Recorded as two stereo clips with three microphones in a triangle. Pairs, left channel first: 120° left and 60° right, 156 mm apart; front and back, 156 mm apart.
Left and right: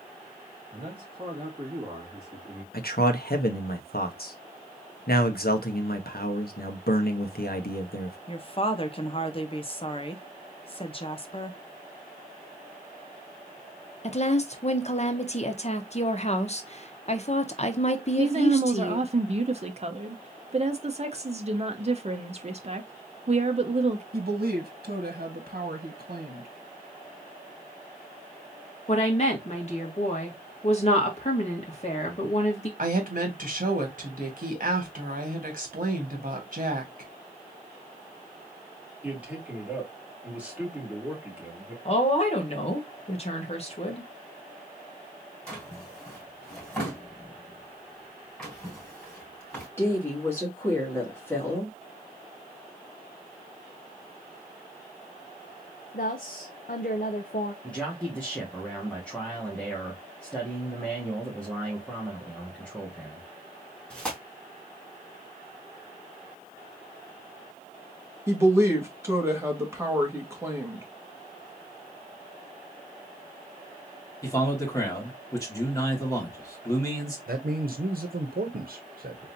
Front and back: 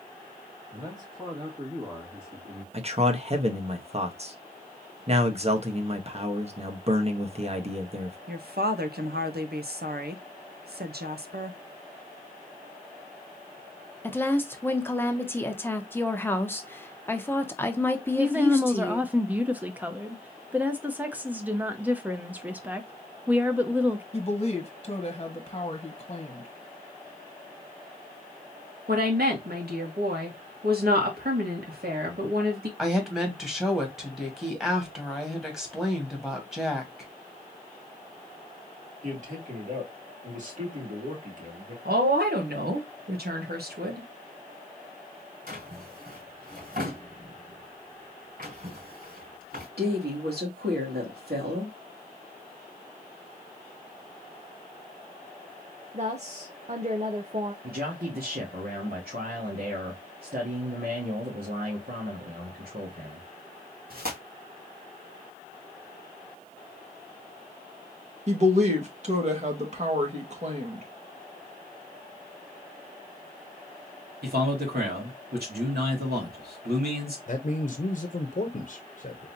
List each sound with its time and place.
0.7 s a man speaking: 105° right, 2 m; by 2.6 s 140° right, 2.5 m
2.7 s a man speaking: 135° left, 1.0 m
8.3 s a woman speaking: 175° left, 0.8 m
14.0 s a woman speaking: 75° left, 0.8 m
18.2 s a woman speaking: 100° right, 0.8 m
24.1 s a woman speaking: 50° right, 1.1 m
28.9 s a woman speaking: 165° left, 2 m
32.8 s a woman speaking: 90° right, 1.9 m
39.0 s a man speaking: 140° right, 2.5 m
41.9 s a woman speaking: 170° left, 1.4 m
45.5 s a drawer: 155° right, 3.5 m
49.8 s a woman speaking: 165° right, 2.5 m
55.9 s a woman speaking: 140° left, 0.6 m
57.6 s a man speaking: 160° right, 1.7 m
63.9 s tearing paper: 155° right, 2.0 m
68.3 s a woman speaking: 135° right, 1.7 m
74.2 s a man speaking: 170° right, 3 m
77.3 s a man speaking: 40° right, 0.9 m